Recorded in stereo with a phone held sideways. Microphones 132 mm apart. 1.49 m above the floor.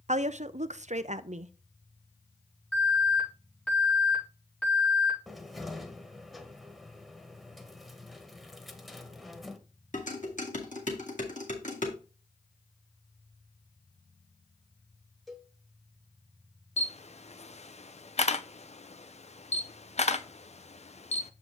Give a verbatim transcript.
Alyosha, look straight at me.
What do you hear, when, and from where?
0.1 s a woman speaking: 60° right (ahead or behind), 0.5 m
2.7 s an alarm: 10° left (ahead or behind), 4.5 m
5.3 s a cupboard door: centre (ahead or behind), 1.0 m
9.9 s dishes clattering: 70° left (ahead or behind), 2 m
15.3 s a cowbell: centre (ahead or behind), 1.2 m
16.8 s a camera shutter: 55° left (ahead or behind), 0.5 m